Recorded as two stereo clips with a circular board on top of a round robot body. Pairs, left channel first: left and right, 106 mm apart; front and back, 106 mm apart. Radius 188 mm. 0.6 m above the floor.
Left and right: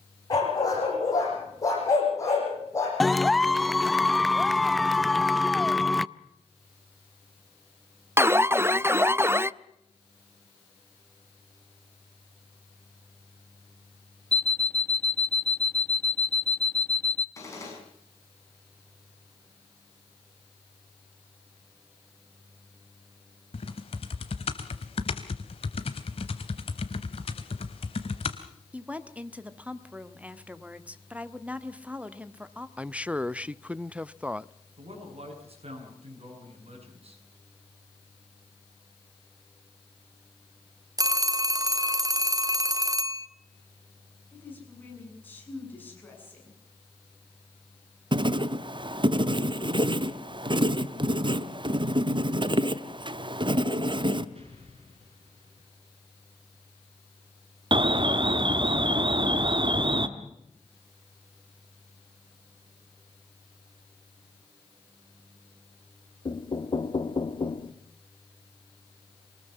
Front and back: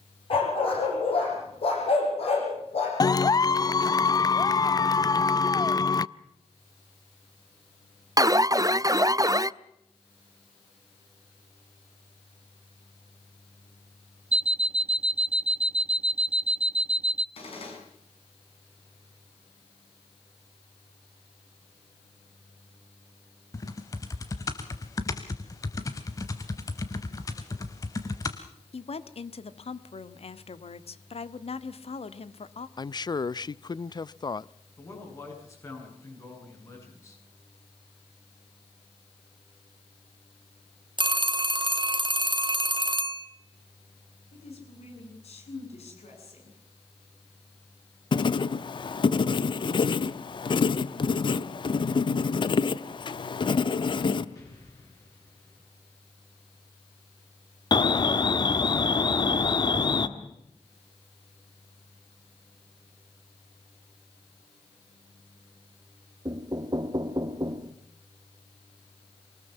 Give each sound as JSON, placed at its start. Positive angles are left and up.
{"t": 0.3, "sound": "a dog barking", "azimuth_deg": 35, "distance_m": 10.0}
{"t": 3.0, "sound": "a clap", "azimuth_deg": 0, "distance_m": 0.7}
{"t": 8.2, "sound": "an alarm", "azimuth_deg": -145, "distance_m": 0.6}
{"t": 14.3, "sound": "an alarm clock", "azimuth_deg": 170, "distance_m": 0.9}
{"t": 17.4, "sound": "a gunshot", "azimuth_deg": 30, "distance_m": 6.5}
{"t": 23.5, "sound": "typing on a keyboard", "azimuth_deg": 60, "distance_m": 0.6}
{"t": 28.7, "sound": "a woman speaking", "azimuth_deg": -10, "distance_m": 1.5}
{"t": 32.8, "sound": "a man speaking", "azimuth_deg": -15, "distance_m": 0.7}
{"t": 34.8, "sound": "a man speaking", "azimuth_deg": -65, "distance_m": 8.5}
{"t": 41.0, "sound": "a phone ringing", "azimuth_deg": -140, "distance_m": 1.3}
{"t": 44.3, "sound": "a woman speaking", "azimuth_deg": 20, "distance_m": 8.0}
{"t": 48.1, "sound": "writing", "azimuth_deg": -45, "distance_m": 0.8}
{"t": 54.4, "sound": "an explosion", "azimuth_deg": -60, "distance_m": 9.5}
{"t": 57.7, "sound": "an alarm", "azimuth_deg": -50, "distance_m": 1.2}
{"t": 66.2, "sound": "knocking", "azimuth_deg": 130, "distance_m": 1.5}